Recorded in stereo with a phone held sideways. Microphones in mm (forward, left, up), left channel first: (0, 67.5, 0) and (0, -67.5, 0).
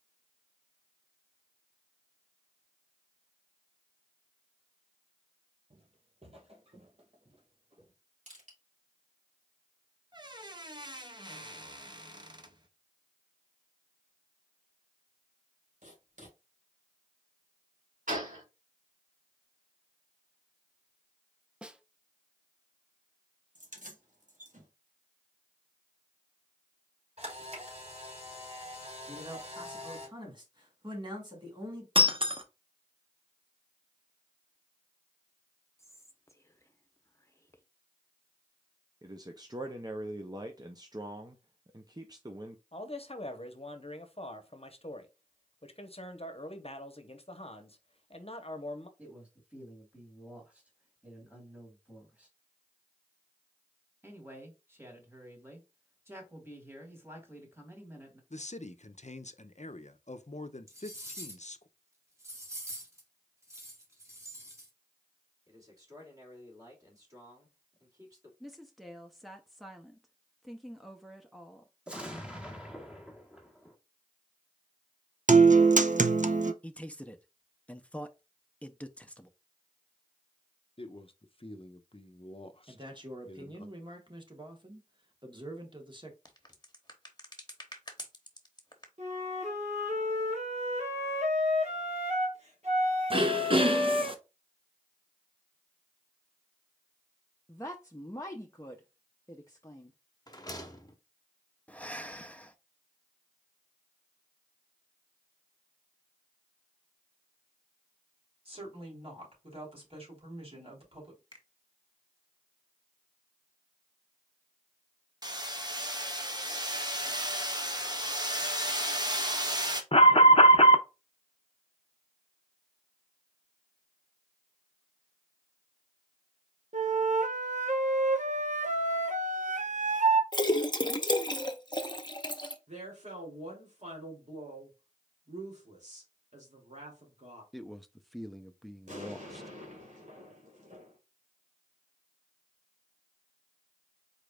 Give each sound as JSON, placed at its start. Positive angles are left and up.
{"t": 5.7, "sound": "footsteps", "side_deg": -45, "distance_m": 1.6}
{"t": 8.3, "sound": "crushing", "side_deg": -65, "distance_m": 2.5}
{"t": 10.1, "sound": "a squeak", "side_deg": -35, "distance_m": 0.7}
{"t": 15.8, "sound": "writing", "side_deg": -70, "distance_m": 3.0}
{"t": 18.1, "sound": "a gunshot", "side_deg": -80, "distance_m": 3.0}
{"t": 21.6, "sound": "a snare drum", "side_deg": -10, "distance_m": 0.5}
{"t": 23.6, "sound": "keys jangling", "side_deg": -70, "distance_m": 1.6}
{"t": 27.2, "sound": "a camera shutter", "side_deg": -55, "distance_m": 3.5}
{"t": 29.1, "sound": "a man speaking", "side_deg": -35, "distance_m": 2.5}
{"t": 31.9, "sound": "breaking glass", "side_deg": -40, "distance_m": 0.8}
{"t": 35.8, "sound": "whispering", "side_deg": 20, "distance_m": 0.9}
{"t": 39.0, "sound": "a man speaking", "side_deg": -30, "distance_m": 0.6}
{"t": 42.7, "sound": "a man speaking", "side_deg": 45, "distance_m": 0.8}
{"t": 49.0, "sound": "a man speaking", "side_deg": -10, "distance_m": 1.9}
{"t": 54.0, "sound": "a man speaking", "side_deg": -20, "distance_m": 2.0}
{"t": 58.3, "sound": "a man speaking", "side_deg": 60, "distance_m": 0.5}
{"t": 60.7, "sound": "cutlery clinking", "side_deg": -20, "distance_m": 1.6}
{"t": 65.5, "sound": "a man speaking", "side_deg": -25, "distance_m": 2.5}
{"t": 68.4, "sound": "a woman speaking", "side_deg": 0, "distance_m": 0.6}
{"t": 71.9, "sound": "an explosion", "side_deg": -10, "distance_m": 1.3}
{"t": 75.3, "sound": "a guitar", "side_deg": -70, "distance_m": 0.5}
{"t": 76.6, "sound": "a man speaking", "side_deg": 10, "distance_m": 0.6}
{"t": 80.8, "sound": "a man speaking", "side_deg": 45, "distance_m": 0.6}
{"t": 82.7, "sound": "a man speaking", "side_deg": -35, "distance_m": 1.3}
{"t": 86.2, "sound": "a crack", "side_deg": 30, "distance_m": 1.0}
{"t": 89.0, "sound": "a flute", "side_deg": -55, "distance_m": 1.5}
{"t": 93.1, "sound": "throat clearing", "side_deg": -40, "distance_m": 0.8}
{"t": 97.5, "sound": "a woman speaking", "side_deg": 20, "distance_m": 0.6}
{"t": 100.3, "sound": "a rattle", "side_deg": 30, "distance_m": 0.8}
{"t": 101.7, "sound": "breathing", "side_deg": 10, "distance_m": 0.5}
{"t": 108.5, "sound": "a woman speaking", "side_deg": -45, "distance_m": 3.0}
{"t": 111.3, "sound": "a finger snap", "side_deg": 35, "distance_m": 1.5}
{"t": 115.2, "sound": "hammering", "side_deg": -30, "distance_m": 1.0}
{"t": 119.9, "sound": "an alarm", "side_deg": 45, "distance_m": 0.5}
{"t": 126.7, "sound": "a flute", "side_deg": -65, "distance_m": 0.7}
{"t": 130.3, "sound": "a splash", "side_deg": 35, "distance_m": 0.7}
{"t": 132.7, "sound": "a woman speaking", "side_deg": -60, "distance_m": 2.5}
{"t": 137.5, "sound": "a man speaking", "side_deg": 0, "distance_m": 0.6}
{"t": 138.9, "sound": "an explosion", "side_deg": -65, "distance_m": 1.7}